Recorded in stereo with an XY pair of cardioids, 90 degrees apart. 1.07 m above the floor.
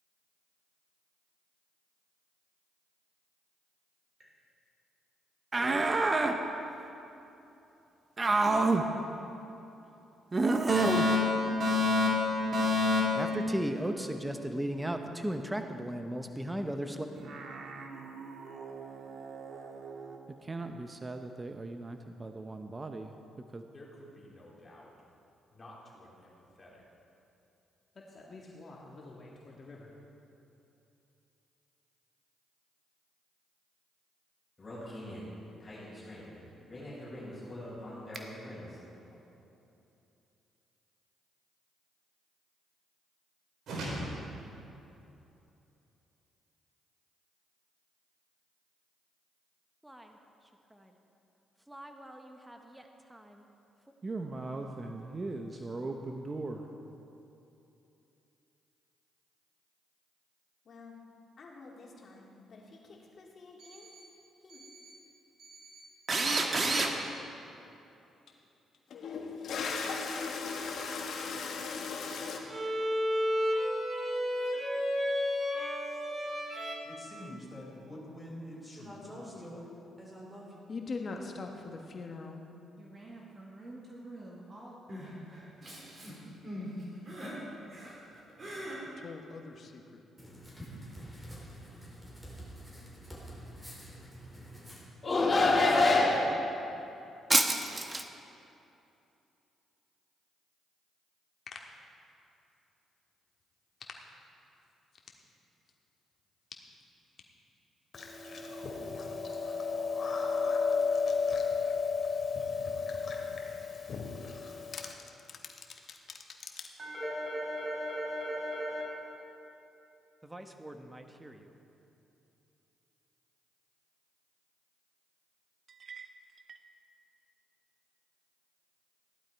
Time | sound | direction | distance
4.2 | dripping | 25° right | 4.5 m
5.5 | a shout | 25° right | 0.9 m
10.7 | a fire alarm | 50° right | 4 m
13.2 | a man speaking | 5° right | 0.9 m
17.1 | singing | 60° right | 1.3 m
20.3 | a man speaking | 25° right | 0.7 m
23.7 | a man speaking | 30° left | 3.5 m
27.9 | a man speaking | 40° left | 1.8 m
34.6 | a man speaking | 25° left | 5.5 m
38.1 | a finger snap | 35° right | 1.4 m
43.7 | a whoosh | 70° right | 3.5 m
49.8 | a woman speaking | 5° right | 1.1 m
54.0 | a man speaking | 30° right | 0.9 m
60.6 | a woman speaking | 50° left | 3 m
63.6 | an alarm clock | 65° right | 4.5 m
66.1 | a drill | 40° right | 1.3 m
68.3 | a toilet flushing | 70° left | 1.6 m
72.5 | a violin | 5° right | 3 m
76.8 | a man speaking | 5° left | 4.5 m
78.7 | a woman speaking | 10° right | 4 m
80.7 | a woman speaking | 45° left | 1.3 m
82.8 | a woman speaking | 30° right | 1.7 m
84.9 | crying | 35° right | 4 m
88.9 | a man speaking | 55° left | 1.3 m
90.2 | writing | 5° right | 4 m
95.0 | a shout | 30° left | 3.5 m
97.3 | breaking glass | 20° right | 0.9 m
101.5 | a pop | 55° left | 1.4 m
107.9 | chewing | 45° left | 1.9 m
114.7 | crushing | 55° left | 1.1 m
116.8 | a phone ringing | 35° right | 4.5 m
120.2 | a man speaking | 15° right | 1.1 m
125.7 | a clink | 50° right | 0.7 m